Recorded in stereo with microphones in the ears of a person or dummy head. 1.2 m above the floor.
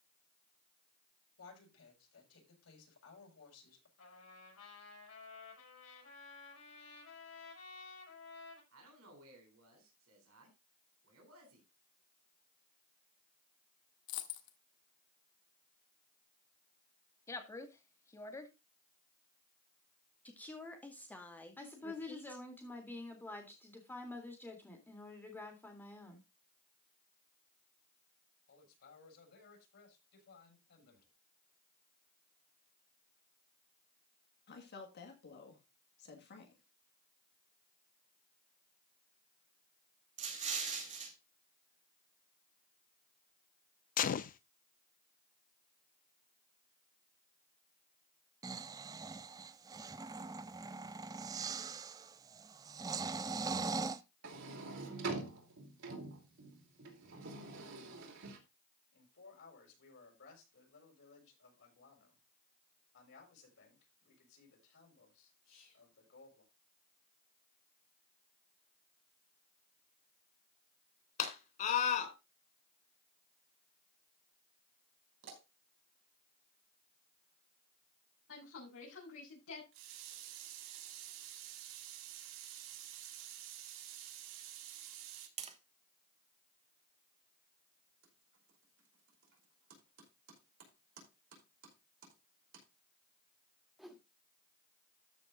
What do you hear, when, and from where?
1.4 s a woman speaking: 85° left, 7 m
4.0 s a trumpet: 85° left, 7 m
8.7 s a man speaking: 75° right (ahead or behind), 4 m
14.1 s a dropped coin: 60° left (ahead or behind), 1.3 m
17.3 s a woman speaking: 20° left (ahead or behind), 2 m
20.2 s a woman speaking: 5° left (ahead or behind), 2.5 m
21.6 s a woman speaking: 10° left (ahead or behind), 3 m
28.5 s a man speaking: 65° left (ahead or behind), 6.5 m
34.5 s a woman speaking: 60° left (ahead or behind), 2 m
40.2 s an explosion: 40° right (ahead or behind), 2.5 m
44.0 s a gunshot: 45° left (ahead or behind), 0.6 m
48.4 s snoring: 20° right (ahead or behind), 0.5 m
54.2 s a sliding door: 65° right (ahead or behind), 2.5 m
58.9 s a man speaking: 70° left (ahead or behind), 6.5 m
65.5 s whispering: 70° left (ahead or behind), 4 m
71.2 s a scream: 50° left (ahead or behind), 4 m
75.2 s a pop: 75° right (ahead or behind), 3.5 m
78.3 s a woman speaking: 85° left, 6 m
79.7 s a running tap: 85° right, 2 m
85.4 s tapping: 40° right (ahead or behind), 1.1 m
88.0 s typing on a keyboard: 85° right, 5.5 m
93.8 s a whoosh: 5° right (ahead or behind), 1.2 m